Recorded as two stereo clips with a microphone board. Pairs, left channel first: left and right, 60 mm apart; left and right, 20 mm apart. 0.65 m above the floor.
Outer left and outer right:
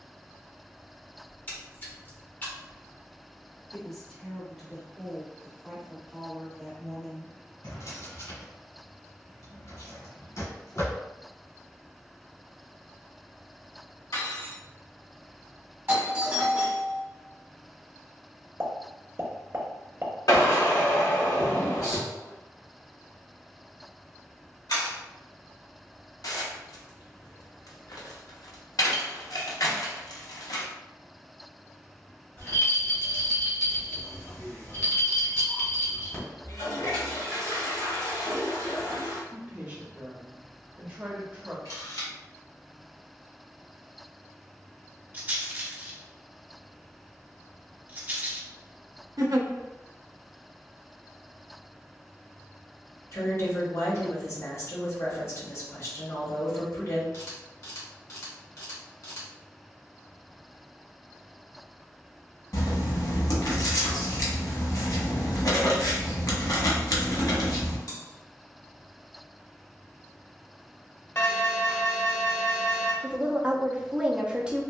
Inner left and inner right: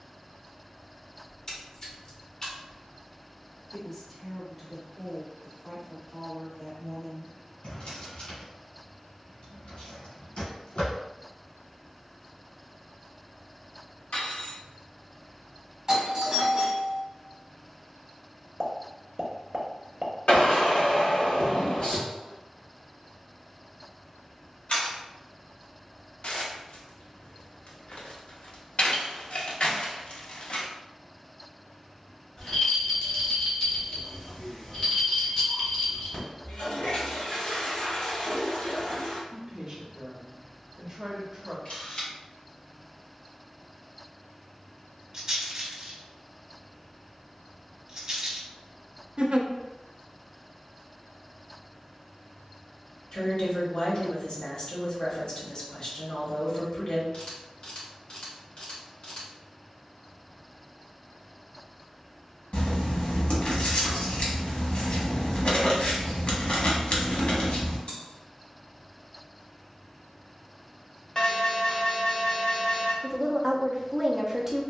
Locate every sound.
1.2 s a splash: 30° left (ahead or behind), 0.7 m
3.7 s a woman speaking: 5° left (ahead or behind), 1.1 m
7.6 s a drawer: 55° left (ahead or behind), 1.6 m
14.1 s cutlery clinking: 85° left, 1.8 m
15.9 s a doorbell: 30° right (ahead or behind), 1.3 m
18.6 s a pop: 35° right (ahead or behind), 0.5 m
20.3 s a drill: 75° left (ahead or behind), 1.7 m
24.7 s a camera shutter: 80° left, 1.2 m
26.2 s dishes clattering: 65° left (ahead or behind), 0.6 m
32.4 s a rattle: 40° left (ahead or behind), 1.4 m
36.4 s a toilet flushing: 65° left (ahead or behind), 1.7 m
39.3 s a woman speaking: 25° right (ahead or behind), 0.7 m
41.6 s a camera shutter: 65° left (ahead or behind), 1.9 m
45.1 s a rattle: 30° right (ahead or behind), 1.2 m
49.2 s a giggle: 65° right (ahead or behind), 0.5 m
53.1 s a woman speaking: 45° left (ahead or behind), 1.3 m
57.1 s a camera shutter: 55° left (ahead or behind), 1.4 m
62.5 s writing: 70° left (ahead or behind), 0.9 m
67.9 s chewing: 65° left (ahead or behind), 1.8 m
71.2 s an alarm: 40° left (ahead or behind), 0.8 m
73.0 s a woman speaking: 15° right (ahead or behind), 0.6 m